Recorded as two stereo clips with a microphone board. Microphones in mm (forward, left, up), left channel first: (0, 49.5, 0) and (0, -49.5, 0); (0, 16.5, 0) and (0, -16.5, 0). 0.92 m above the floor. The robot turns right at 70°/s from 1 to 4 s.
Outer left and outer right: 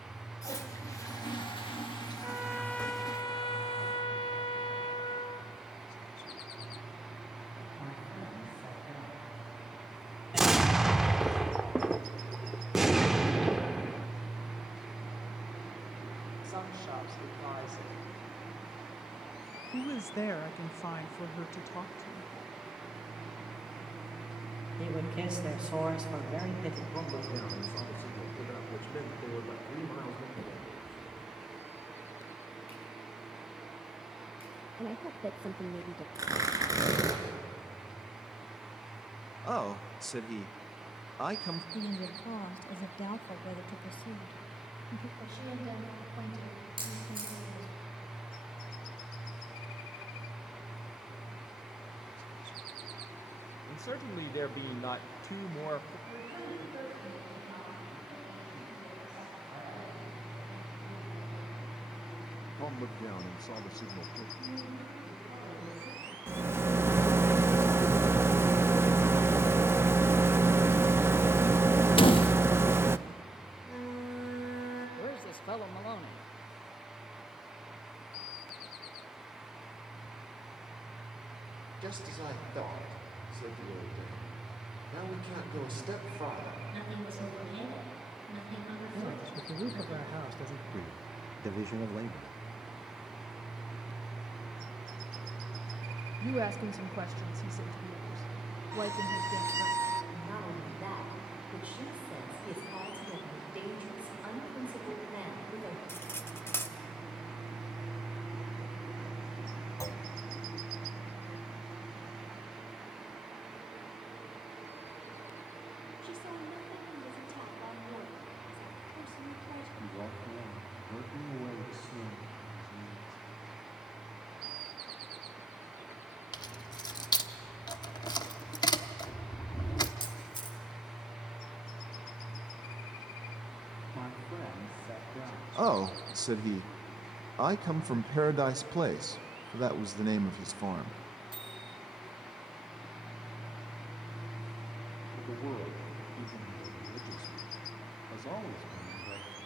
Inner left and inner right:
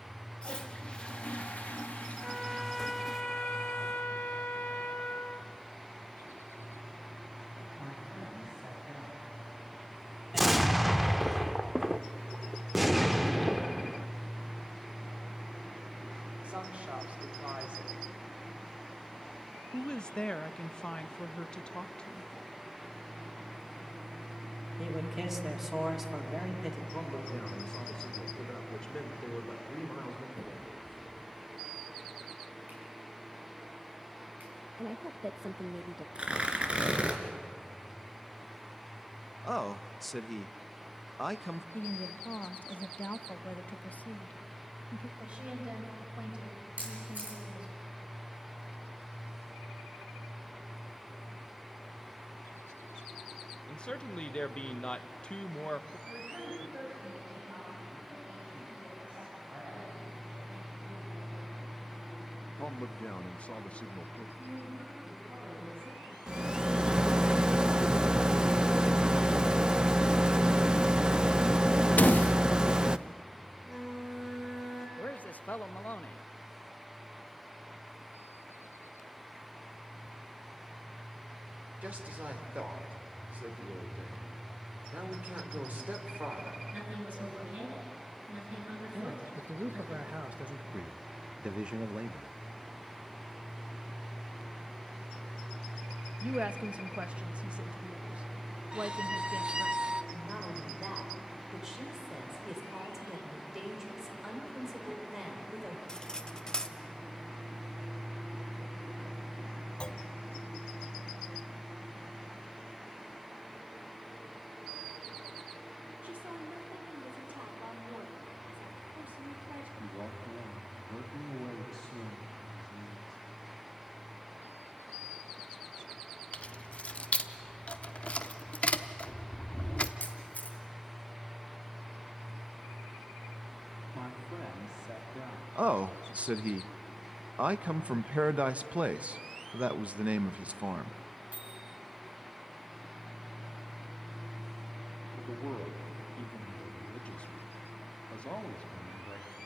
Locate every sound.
0.4 s a toilet flushing: 40° left, 1.8 m; by 3.2 s 160° right, 1.8 m
2.2 s a trumpet: 20° right, 1.1 m; by 5.5 s 105° left, 1.1 m
7.8 s a man speaking: 20° right (ahead or behind), 5.5 m
10.3 s an explosion: 5° right (ahead or behind), 0.7 m
16.4 s a woman speaking: 50° right (ahead or behind), 2 m
19.7 s a woman speaking: 30° left (ahead or behind), 0.6 m
24.8 s a man speaking: 10° right (ahead or behind), 2.5 m
26.9 s a man speaking: 20° left (ahead or behind), 2 m
30.4 s a finger snap: 85° right, 7.5 m
34.8 s a woman speaking: 10° right (ahead or behind), 0.6 m
36.1 s tearing paper: 40° right (ahead or behind), 2.5 m
39.4 s a man speaking: 5° left (ahead or behind), 0.6 m
41.7 s a woman speaking: 70° left (ahead or behind), 1.1 m
45.2 s a woman speaking: 40° right (ahead or behind), 5 m
46.8 s a camera shutter: 65° right (ahead or behind), 6.5 m
53.7 s a man speaking: 35° left (ahead or behind), 0.8 m
56.1 s a woman speaking: 50° right (ahead or behind), 6.5 m
62.6 s a man speaking: 45° left (ahead or behind), 0.6 m
64.4 s a woman speaking: 80° right, 8 m
66.3 s a rattle: 25° right (ahead or behind), 0.6 m
72.0 s a door slam: 70° left (ahead or behind), 0.7 m
73.7 s a flute: 5° right (ahead or behind), 4.5 m
75.0 s a man speaking: 65° left (ahead or behind), 0.6 m
81.8 s a man speaking: 60° right (ahead or behind), 3 m
86.7 s a woman speaking: 75° right (ahead or behind), 9 m
88.9 s a man speaking: 50° right (ahead or behind), 1.1 m
90.7 s a man speaking: 35° right (ahead or behind), 0.7 m
96.2 s a woman speaking: 40° right (ahead or behind), 1.0 m
98.7 s a violin: 30° right (ahead or behind), 0.6 m
100.1 s a woman speaking: 15° right (ahead or behind), 4 m
105.9 s cutlery clinking: 25° left (ahead or behind), 1.1 m
109.8 s a clunk: 35° left (ahead or behind), 0.7 m
116.0 s a woman speaking: 65° right (ahead or behind), 3 m
119.8 s a man speaking: centre (ahead or behind), 2 m
126.3 s keys jangling: 45° left (ahead or behind), 1.0 m
130.0 s a camera shutter: 55° left (ahead or behind), 3.5 m
133.9 s a man speaking: 20° right (ahead or behind), 2.5 m
135.6 s a man speaking: 45° right (ahead or behind), 0.5 m
141.3 s a microwave: 60° right (ahead or behind), 4 m
145.1 s a man speaking: 45° left (ahead or behind), 1.7 m